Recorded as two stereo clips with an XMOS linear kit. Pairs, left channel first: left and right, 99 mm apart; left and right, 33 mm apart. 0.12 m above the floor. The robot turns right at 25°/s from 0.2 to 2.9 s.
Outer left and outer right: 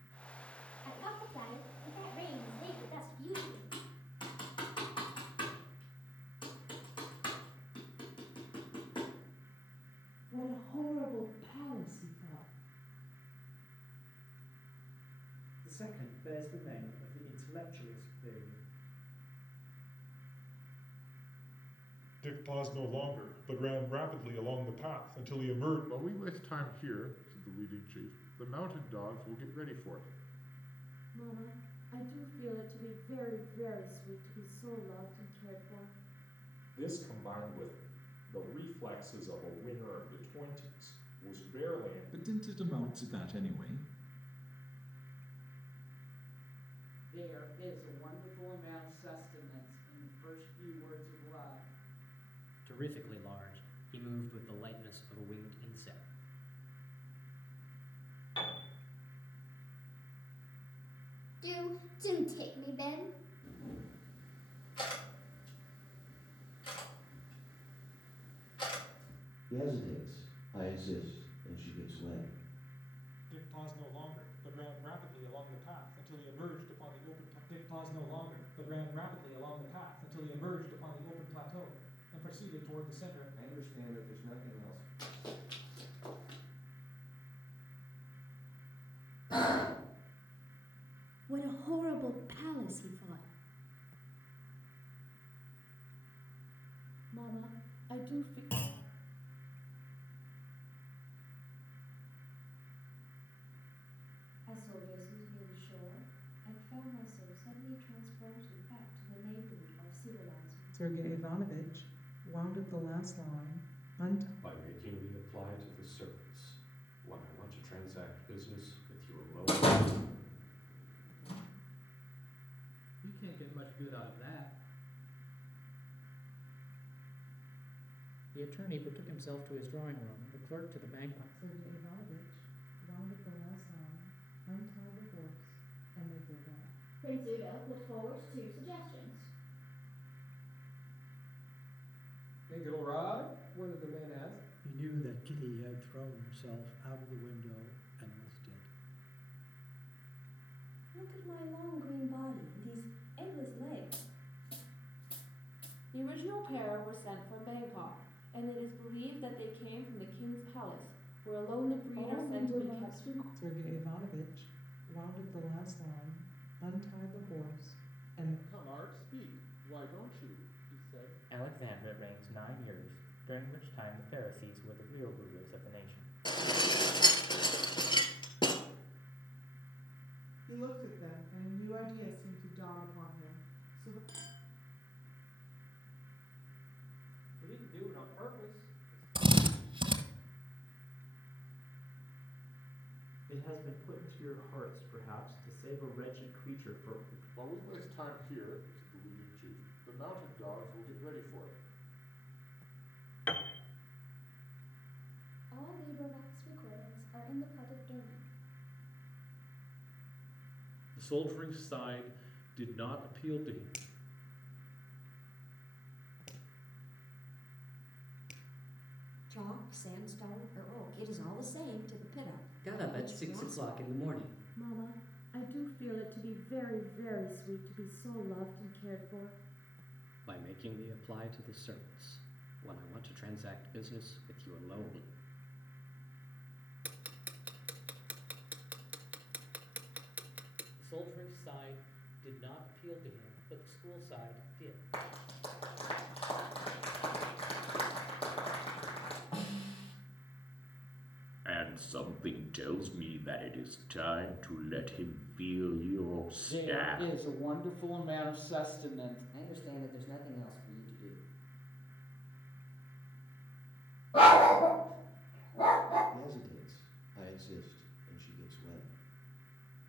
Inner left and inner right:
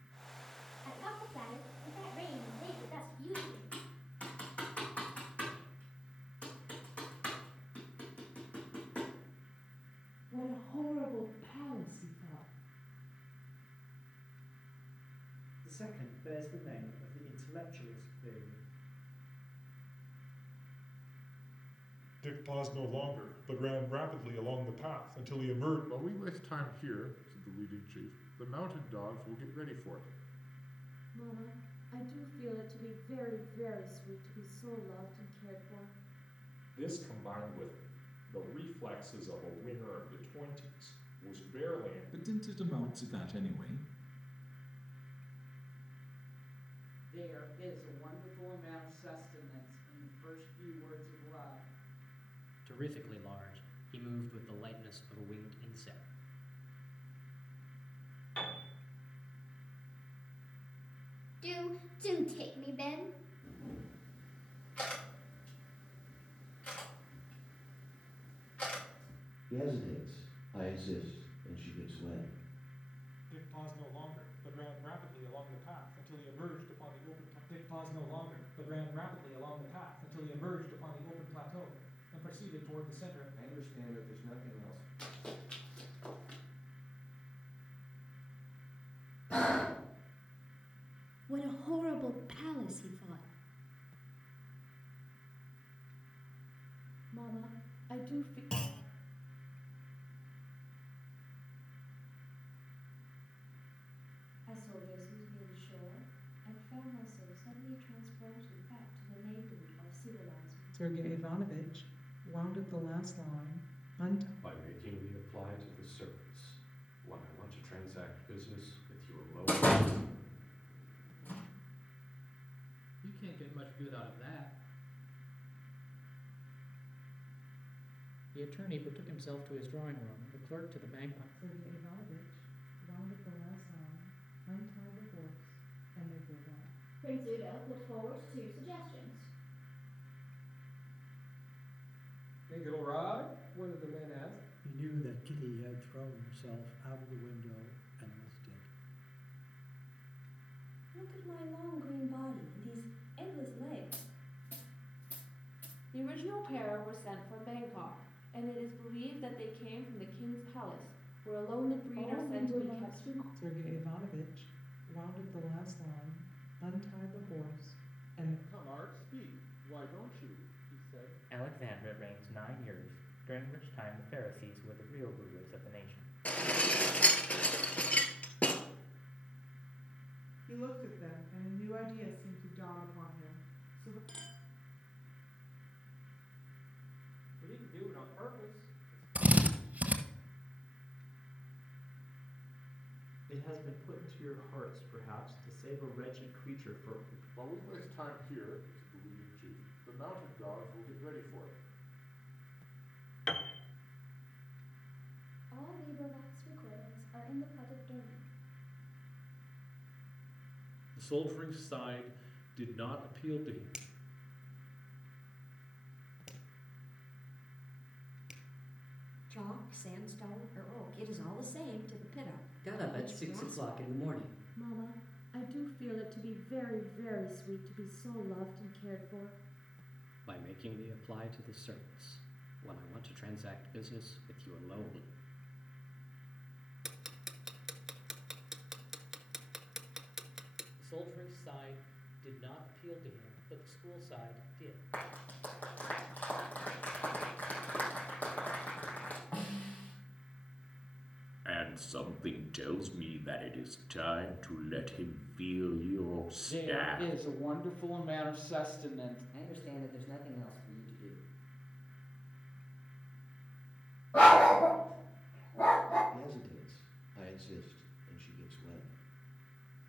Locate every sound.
0.8 s a woman speaking: 15° left, 8 m; by 3.6 s 65° left, 8 m
3.3 s typing on a keyboard: 55° left (ahead or behind), 5 m
10.3 s a woman speaking: 65° left (ahead or behind), 3.5 m
15.6 s a man speaking: 25° left (ahead or behind), 6 m
22.2 s a man speaking: 10° left (ahead or behind), 2.5 m
25.9 s a man speaking: 10° left (ahead or behind), 1.1 m
31.1 s a woman speaking: 25° left (ahead or behind), 4.5 m
36.8 s a man speaking: 35° left (ahead or behind), 2.5 m
42.1 s a man speaking: 5° right (ahead or behind), 1.3 m
47.1 s a woman speaking: 25° left (ahead or behind), 6 m
52.7 s a man speaking: 20° left (ahead or behind), 1.5 m
58.4 s a piano: 45° left (ahead or behind), 7 m
61.4 s a woman speaking: 40° left (ahead or behind), 2.5 m
63.4 s a camera shutter: 55° left (ahead or behind), 6 m
69.5 s a man speaking: 40° left (ahead or behind), 3 m
73.3 s a man speaking: 65° left (ahead or behind), 4 m
77.5 s a man speaking: 65° left (ahead or behind), 4 m
83.3 s a man speaking: 30° left (ahead or behind), 5.5 m
85.0 s running footsteps: 40° left (ahead or behind), 7.5 m; by 86.4 s 50° left (ahead or behind), 6.5 m
89.3 s breathing: 45° left (ahead or behind), 2.5 m
91.3 s a woman speaking: 25° right (ahead or behind), 1.5 m
97.1 s a woman speaking: 50° left (ahead or behind), 3 m
98.5 s a clunk: 20° left (ahead or behind), 0.8 m
104.5 s a woman speaking: 20° left (ahead or behind), 4 m
110.7 s a woman speaking: 25° left (ahead or behind), 1.7 m
114.4 s a man speaking: 45° left (ahead or behind), 6 m
119.5 s a door slam: 75° left (ahead or behind), 3 m
123.0 s a man speaking: 25° left (ahead or behind), 1.3 m
128.3 s a man speaking: 25° left (ahead or behind), 1.5 m
131.3 s a woman speaking: 50° left (ahead or behind), 1.8 m
137.0 s a woman speaking: 20° left (ahead or behind), 4 m
142.5 s a woman speaking: 45° left (ahead or behind), 6 m
144.6 s a man speaking: 5° left (ahead or behind), 1.2 m
150.9 s a woman speaking: 25° left (ahead or behind), 4 m
153.9 s a dropped coin: 70° left (ahead or behind), 4 m
155.9 s a woman speaking: 55° left (ahead or behind), 3.5 m
162.0 s a woman speaking: 40° left (ahead or behind), 3 m
163.4 s a woman speaking: 30° left (ahead or behind), 2.5 m
168.5 s a woman speaking: 60° left (ahead or behind), 4 m
171.3 s a man speaking: 55° left (ahead or behind), 2 m
176.2 s dishes clattering: 50° left (ahead or behind), 1.3 m
180.5 s a woman speaking: 45° left (ahead or behind), 2 m
184.1 s a clink: 30° left (ahead or behind), 3 m
187.4 s a man speaking: 55° left (ahead or behind), 6.5 m
189.2 s a drill: 60° right (ahead or behind), 1.2 m
193.3 s a man speaking: 25° left (ahead or behind), 5 m
197.4 s a man speaking: 70° left (ahead or behind), 5 m
203.3 s a piano: 15° left (ahead or behind), 0.7 m
205.5 s a woman speaking: 45° left (ahead or behind), 4.5 m
211.0 s a man speaking: 10° left (ahead or behind), 1.7 m
213.7 s a finger snap: 5° right (ahead or behind), 1.7 m
219.3 s a woman speaking: 45° left (ahead or behind), 2.5 m
222.6 s a man speaking: centre (ahead or behind), 1.9 m
224.6 s a woman speaking: 20° left (ahead or behind), 1.3 m
230.3 s a man speaking: 10° right (ahead or behind), 1.1 m
236.8 s ticking: 15° right (ahead or behind), 0.7 m
240.8 s a man speaking: 20° left (ahead or behind), 2.5 m
244.9 s a clap: 75° left (ahead or behind), 4 m
249.3 s a snare drum: 85° left, 5 m
251.4 s a man speaking: 15° right (ahead or behind), 1.3 m
256.5 s a woman speaking: 55° left (ahead or behind), 3 m
259.3 s a man speaking: 45° left (ahead or behind), 3 m
264.1 s a dog barking: 65° left (ahead or behind), 6.5 m
266.1 s a man speaking: 35° left (ahead or behind), 3 m